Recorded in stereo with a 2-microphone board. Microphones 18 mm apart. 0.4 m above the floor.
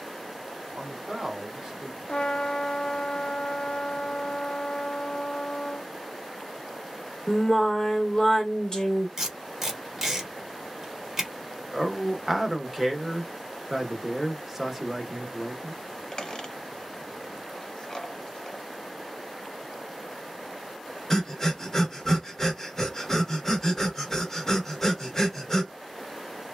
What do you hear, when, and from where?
0.7 s a man speaking: 35° right (ahead or behind), 1.1 m
2.1 s a trumpet: 65° left (ahead or behind), 0.5 m
7.3 s singing: 25° left (ahead or behind), 1.0 m
9.2 s tape being pulled: 20° right (ahead or behind), 1.3 m
11.7 s a man speaking: 20° right (ahead or behind), 0.8 m
16.1 s a squeak: 35° left (ahead or behind), 0.7 m
21.1 s breathing: 20° left (ahead or behind), 0.9 m